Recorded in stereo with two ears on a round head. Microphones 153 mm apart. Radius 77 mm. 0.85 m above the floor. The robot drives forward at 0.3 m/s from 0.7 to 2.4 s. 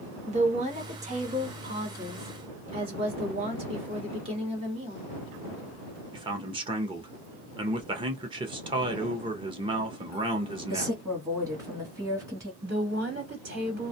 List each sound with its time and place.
0.3 s a woman speaking: 45° right (ahead or behind), 1.1 m; by 5.1 s 40° right (ahead or behind), 1.3 m
6.1 s a man speaking: 30° right (ahead or behind), 0.7 m
10.7 s a woman speaking: 20° right (ahead or behind), 1.3 m
12.6 s a woman speaking: 75° right (ahead or behind), 1.4 m